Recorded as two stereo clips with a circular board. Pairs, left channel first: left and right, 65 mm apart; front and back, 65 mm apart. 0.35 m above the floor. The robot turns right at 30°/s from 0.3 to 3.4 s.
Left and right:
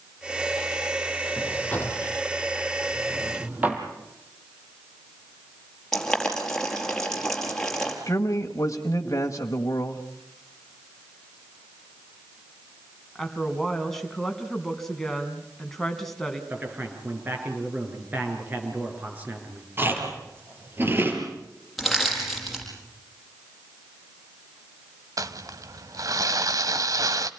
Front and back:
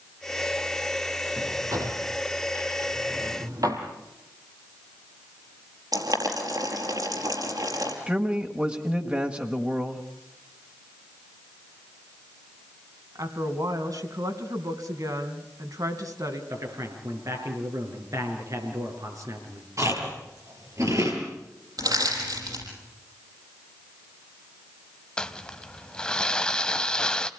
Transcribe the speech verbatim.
Germany was in advance of the world. After a while, she collected her books again and tried to study. Doctor Frank went back into the room and banged the cabin door upon snapping it.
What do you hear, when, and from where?
1.4 s a drawer: 140° left, 4.5 m; by 3.8 s 155° right, 4.5 m
5.9 s boiling: 170° left, 5 m
8.1 s a man speaking: 115° left, 1.6 m
13.2 s a woman speaking: 175° left, 3.5 m
16.5 s a man speaking: 155° right, 6 m
19.8 s chewing: 145° right, 6 m
21.8 s crushing: straight behind, 8 m
25.2 s crumpling: 75° right, 0.9 m